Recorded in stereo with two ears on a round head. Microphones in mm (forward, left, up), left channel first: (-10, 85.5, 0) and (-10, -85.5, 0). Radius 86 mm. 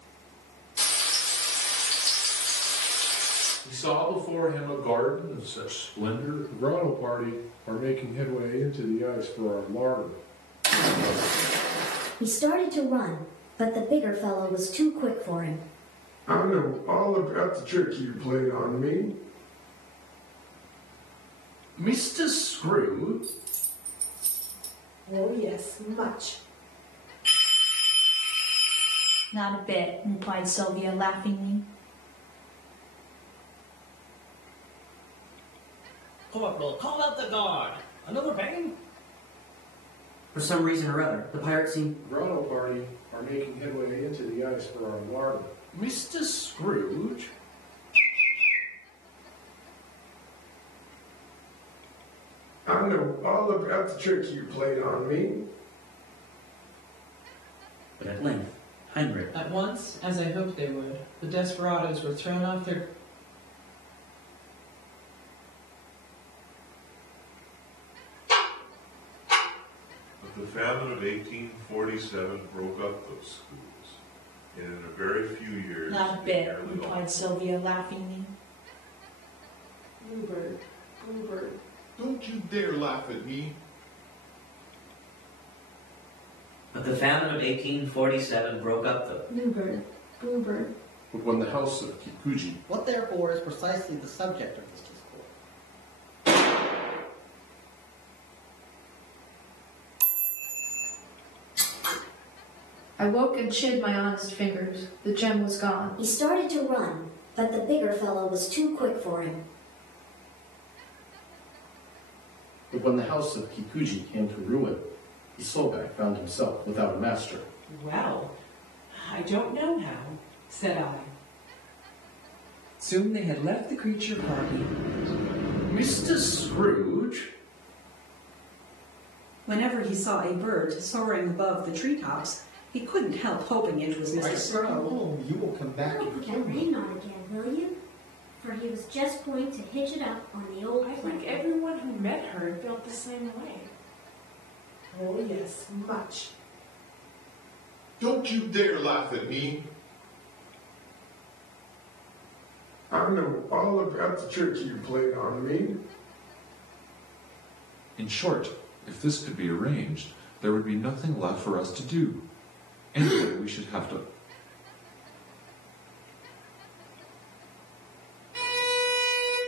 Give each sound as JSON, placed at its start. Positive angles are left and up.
{"t": 0.8, "sound": "frying", "side_deg": 35, "distance_m": 1.3}
{"t": 3.6, "sound": "a man speaking", "side_deg": 40, "distance_m": 1.7}
{"t": 6.5, "sound": "a man speaking", "side_deg": 35, "distance_m": 0.5}
{"t": 10.6, "sound": "a splash", "side_deg": -50, "distance_m": 0.6}
{"t": 12.2, "sound": "a woman speaking", "side_deg": -10, "distance_m": 0.7}
{"t": 16.3, "sound": "a man speaking", "side_deg": 10, "distance_m": 1.5}
{"t": 21.8, "sound": "a man speaking", "side_deg": -50, "distance_m": 1.3}
{"t": 23.2, "sound": "keys jangling", "side_deg": -75, "distance_m": 1.0}
{"t": 25.1, "sound": "a woman speaking", "side_deg": -60, "distance_m": 1.0}
{"t": 27.2, "sound": "a phone ringing", "side_deg": 40, "distance_m": 0.7}
{"t": 29.3, "sound": "a woman speaking", "side_deg": 10, "distance_m": 0.6}
{"t": 36.3, "sound": "a man speaking", "side_deg": 30, "distance_m": 0.8}
{"t": 40.4, "sound": "a man speaking", "side_deg": 20, "distance_m": 1.6}
{"t": 42.0, "sound": "a man speaking", "side_deg": 40, "distance_m": 1.2}
{"t": 45.7, "sound": "a man speaking", "side_deg": 30, "distance_m": 0.6}
{"t": 48.0, "sound": "a bird", "side_deg": 40, "distance_m": 1.0}
{"t": 52.7, "sound": "a man speaking", "side_deg": 35, "distance_m": 1.9}
{"t": 58.0, "sound": "a man speaking", "side_deg": -40, "distance_m": 0.8}
{"t": 59.3, "sound": "a woman speaking", "side_deg": -25, "distance_m": 0.9}
{"t": 68.3, "sound": "ticking", "side_deg": 45, "distance_m": 1.8}
{"t": 70.2, "sound": "a man speaking", "side_deg": 30, "distance_m": 1.9}
{"t": 75.9, "sound": "a woman speaking", "side_deg": -35, "distance_m": 0.8}
{"t": 80.0, "sound": "a woman speaking", "side_deg": 25, "distance_m": 1.7}
{"t": 82.0, "sound": "a man speaking", "side_deg": 10, "distance_m": 1.0}
{"t": 86.7, "sound": "a man speaking", "side_deg": 50, "distance_m": 1.6}
{"t": 89.3, "sound": "a woman speaking", "side_deg": 55, "distance_m": 2.0}
{"t": 91.1, "sound": "a man speaking", "side_deg": -10, "distance_m": 0.7}
{"t": 92.7, "sound": "a man speaking", "side_deg": -30, "distance_m": 0.6}
{"t": 96.3, "sound": "a gunshot", "side_deg": -30, "distance_m": 0.7}
{"t": 100.0, "sound": "a chime", "side_deg": -50, "distance_m": 0.6}
{"t": 101.6, "sound": "scissors", "side_deg": 75, "distance_m": 1.6}
{"t": 103.0, "sound": "a woman speaking", "side_deg": 5, "distance_m": 1.2}
{"t": 106.0, "sound": "a woman speaking", "side_deg": -30, "distance_m": 1.2}
{"t": 112.7, "sound": "a man speaking", "side_deg": 55, "distance_m": 1.5}
{"t": 117.7, "sound": "a woman speaking", "side_deg": 30, "distance_m": 1.8}
{"t": 122.8, "sound": "a woman speaking", "side_deg": -15, "distance_m": 0.7}
{"t": 124.2, "sound": "a sliding door", "side_deg": 75, "distance_m": 1.1}
{"t": 125.7, "sound": "a man speaking", "side_deg": 50, "distance_m": 1.1}
{"t": 129.5, "sound": "a woman speaking", "side_deg": -40, "distance_m": 0.8}
{"t": 134.2, "sound": "a man speaking", "side_deg": -25, "distance_m": 0.8}
{"t": 135.8, "sound": "a woman speaking", "side_deg": -35, "distance_m": 1.3}
{"t": 140.8, "sound": "a woman speaking", "side_deg": -15, "distance_m": 0.8}
{"t": 144.9, "sound": "a woman speaking", "side_deg": 60, "distance_m": 1.7}
{"t": 148.0, "sound": "a man speaking", "side_deg": -40, "distance_m": 1.3}
{"t": 152.9, "sound": "a man speaking", "side_deg": 20, "distance_m": 1.0}
{"t": 158.0, "sound": "a man speaking", "side_deg": 5, "distance_m": 0.6}
{"t": 163.0, "sound": "a gasp", "side_deg": 5, "distance_m": 0.6}
{"t": 168.3, "sound": "a violin", "side_deg": -10, "distance_m": 0.8}